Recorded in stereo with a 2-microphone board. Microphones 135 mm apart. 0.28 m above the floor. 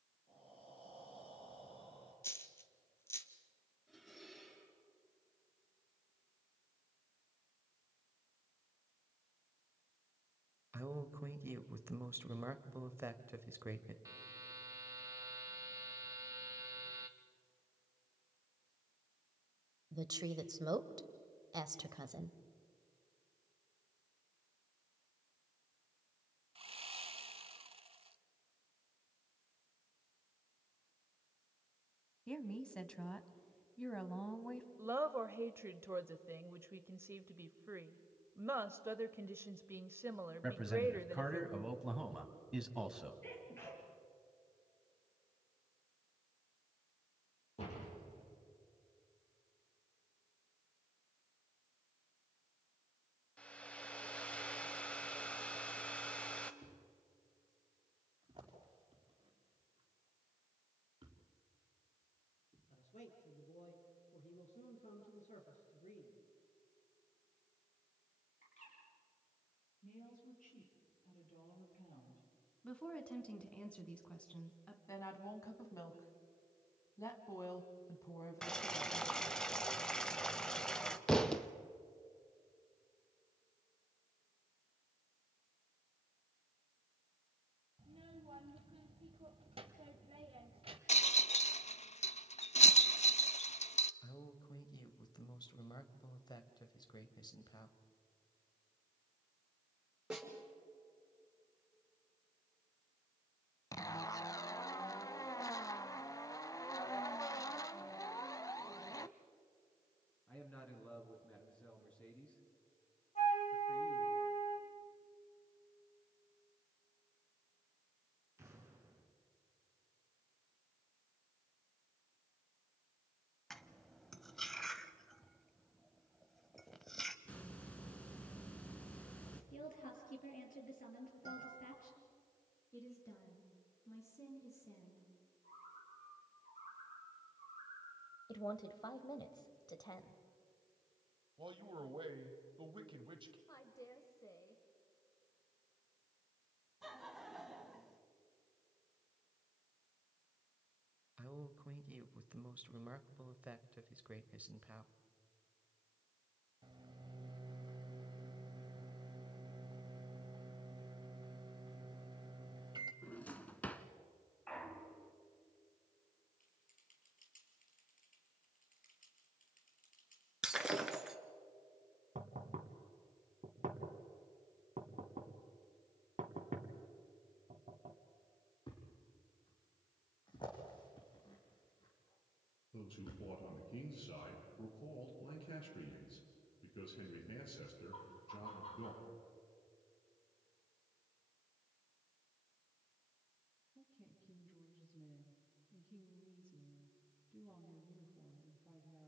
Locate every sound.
0.3 s breathing: 45° left (ahead or behind), 3 m
2.2 s a dropped coin: 20° left (ahead or behind), 1.2 m
3.9 s dishes clattering: centre (ahead or behind), 8.5 m
10.7 s a man speaking: 20° right (ahead or behind), 1.1 m
14.1 s a buzzer: 25° right (ahead or behind), 1.1 m
19.9 s a woman speaking: 30° right (ahead or behind), 1.0 m
26.6 s sawing: 45° right (ahead or behind), 0.7 m
32.3 s a woman speaking: 10° left (ahead or behind), 1.6 m
34.8 s a woman speaking: 20° right (ahead or behind), 0.9 m
40.4 s a man speaking: 5° right (ahead or behind), 2 m
43.2 s a sneeze: 15° left (ahead or behind), 6.5 m
47.6 s a door slam: 50° left (ahead or behind), 8.5 m
53.4 s a hair dryer: 10° left (ahead or behind), 1.2 m
56.6 s a thud: 35° right (ahead or behind), 5 m
62.7 s a man speaking: 60° left (ahead or behind), 4.5 m
68.4 s a bird: 65° left (ahead or behind), 8.5 m
69.8 s a woman speaking: 80° left, 7.5 m
72.6 s a woman speaking: 5° left (ahead or behind), 2 m
74.9 s a woman speaking: 20° left (ahead or behind), 2.5 m
78.4 s boiling: 5° left (ahead or behind), 1.2 m
81.1 s a thud: 5° left (ahead or behind), 1.2 m
87.8 s a child speaking: 45° right (ahead or behind), 1.4 m
90.9 s a rattle: 55° left (ahead or behind), 0.5 m
94.0 s a man speaking: 30° left (ahead or behind), 1.6 m
100.1 s a snare drum: 5° right (ahead or behind), 5.5 m
103.7 s a zipper: 25° left (ahead or behind), 0.7 m
110.3 s a man speaking: 10° left (ahead or behind), 4 m
113.2 s a flute: 60° left (ahead or behind), 6 m
118.4 s an explosion: 20° right (ahead or behind), 3.5 m
123.5 s cutlery clinking: 5° left (ahead or behind), 1.0 m
127.2 s a hiss: 10° left (ahead or behind), 1.9 m
129.5 s a woman speaking: 80° left, 5 m
131.2 s a guitar: 30° right (ahead or behind), 7.5 m
132.7 s a woman speaking: 20° left (ahead or behind), 6 m
135.4 s a bird: 80° left, 5 m
138.3 s a woman speaking: 30° left (ahead or behind), 1.3 m
141.4 s a man speaking: 40° right (ahead or behind), 1.9 m
143.5 s a woman speaking: 25° left (ahead or behind), 1.6 m
146.8 s laughter: 5° right (ahead or behind), 1.9 m
151.2 s a man speaking: 10° right (ahead or behind), 0.9 m
156.6 s a microwave: 35° right (ahead or behind), 1.2 m
163.0 s a drawer: 10° left (ahead or behind), 1.1 m
164.5 s a clunk: 5° left (ahead or behind), 2.5 m
166.4 s typing on a keyboard: 80° left, 3.5 m
170.4 s breaking glass: 5° right (ahead or behind), 1.5 m
172.2 s knocking: 65° right (ahead or behind), 1.5 m
178.7 s a thud: 35° left (ahead or behind), 4.5 m
182.7 s a man speaking: 40° left (ahead or behind), 7 m
187.9 s laughter: 50° left (ahead or behind), 2.5 m
193.8 s a woman speaking: 10° left (ahead or behind), 7 m